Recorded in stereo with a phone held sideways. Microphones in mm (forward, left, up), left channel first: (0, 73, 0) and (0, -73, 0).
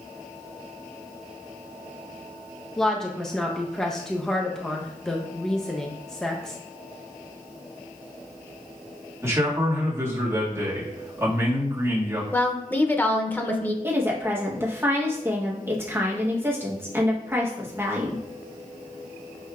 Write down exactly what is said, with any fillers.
Logic must not be pressed too hard upon the reasoning sex. The chaperone had a visitor that day, a man in green young... Well, leave it all and come with me. It is at present the finest thing of its kind in existence, and of priceless value.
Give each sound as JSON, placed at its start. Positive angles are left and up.
{"t": 2.8, "sound": "a woman speaking", "side_deg": 5, "distance_m": 0.6}
{"t": 9.2, "sound": "a man speaking", "side_deg": -20, "distance_m": 1.7}
{"t": 12.3, "sound": "a woman speaking", "side_deg": 15, "distance_m": 0.5}
{"t": 13.8, "sound": "a woman speaking", "side_deg": -15, "distance_m": 1.1}